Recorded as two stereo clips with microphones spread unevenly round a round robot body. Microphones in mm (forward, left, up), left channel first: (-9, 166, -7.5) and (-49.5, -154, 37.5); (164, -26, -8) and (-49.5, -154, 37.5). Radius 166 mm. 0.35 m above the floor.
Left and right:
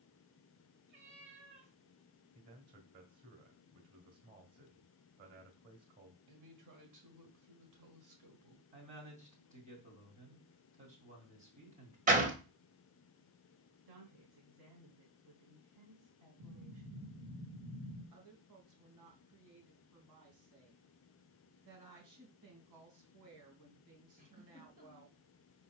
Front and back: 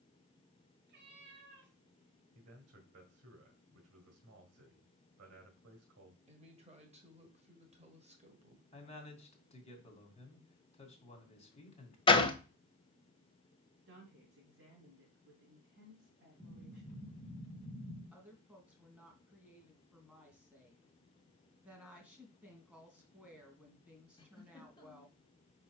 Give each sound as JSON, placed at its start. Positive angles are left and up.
{"t": 0.9, "sound": "a cat meowing", "azimuth_deg": -105, "distance_m": 2.5}
{"t": 2.4, "sound": "a man speaking", "azimuth_deg": -135, "distance_m": 2.0}
{"t": 6.3, "sound": "a woman speaking", "azimuth_deg": -85, "distance_m": 2.0}
{"t": 8.7, "sound": "a man speaking", "azimuth_deg": -25, "distance_m": 2.5}
{"t": 12.1, "sound": "a door slam", "azimuth_deg": -30, "distance_m": 1.1}
{"t": 13.9, "sound": "a woman speaking", "azimuth_deg": -110, "distance_m": 2.5}
{"t": 16.4, "sound": "an explosion", "azimuth_deg": -50, "distance_m": 3.0}
{"t": 18.1, "sound": "a woman speaking", "azimuth_deg": -60, "distance_m": 3.0}
{"t": 24.2, "sound": "a giggle", "azimuth_deg": -30, "distance_m": 2.0}